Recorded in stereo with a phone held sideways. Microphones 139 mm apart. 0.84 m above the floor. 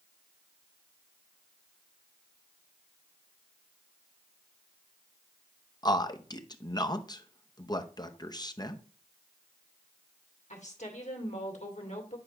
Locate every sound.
5.8 s a man speaking: 30° left (ahead or behind), 0.9 m
10.5 s a woman speaking: 55° left (ahead or behind), 2.5 m